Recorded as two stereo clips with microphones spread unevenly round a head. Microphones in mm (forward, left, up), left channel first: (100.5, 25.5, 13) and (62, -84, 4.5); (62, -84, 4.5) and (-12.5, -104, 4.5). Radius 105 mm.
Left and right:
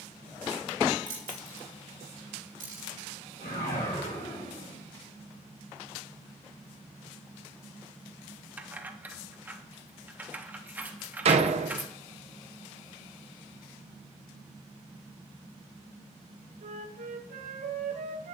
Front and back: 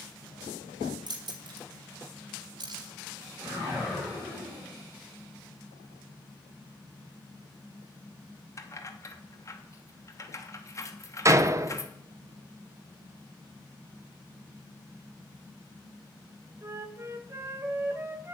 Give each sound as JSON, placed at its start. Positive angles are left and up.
{"t": 1.1, "sound": "keys jangling", "azimuth_deg": -145, "distance_m": 5.5}
{"t": 3.4, "sound": "a whoosh", "azimuth_deg": 115, "distance_m": 5.0}
{"t": 8.6, "sound": "keys jangling", "azimuth_deg": -35, "distance_m": 2.5}
{"t": 11.2, "sound": "a door slam", "azimuth_deg": -130, "distance_m": 0.9}
{"t": 16.6, "sound": "a flute", "azimuth_deg": -110, "distance_m": 2.0}